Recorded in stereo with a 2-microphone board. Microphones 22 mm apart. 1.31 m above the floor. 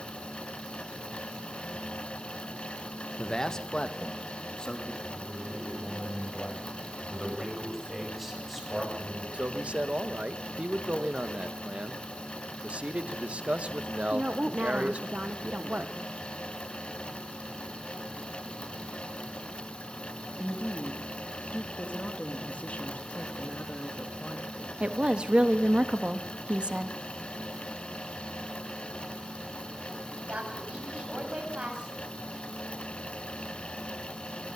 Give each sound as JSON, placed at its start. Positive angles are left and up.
{"t": 3.2, "sound": "a man speaking", "side_deg": 20, "distance_m": 1.4}
{"t": 5.0, "sound": "a man speaking", "side_deg": -10, "distance_m": 8.5}
{"t": 9.3, "sound": "a man speaking", "side_deg": -60, "distance_m": 1.3}
{"t": 14.1, "sound": "a woman speaking", "side_deg": -70, "distance_m": 1.2}
{"t": 20.4, "sound": "a woman speaking", "side_deg": 85, "distance_m": 2.0}
{"t": 24.8, "sound": "a woman speaking", "side_deg": -55, "distance_m": 1.5}
{"t": 30.2, "sound": "a woman speaking", "side_deg": -50, "distance_m": 8.0}